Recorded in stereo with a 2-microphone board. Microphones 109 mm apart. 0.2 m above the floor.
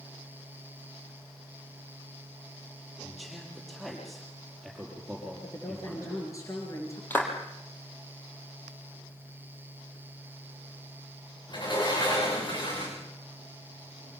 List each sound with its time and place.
3.0 s a man speaking: centre (ahead or behind), 6 m
5.4 s a woman speaking: 30° left (ahead or behind), 4.5 m
7.1 s a clap: 15° left (ahead or behind), 4 m
11.5 s a sliding door: 45° left (ahead or behind), 8 m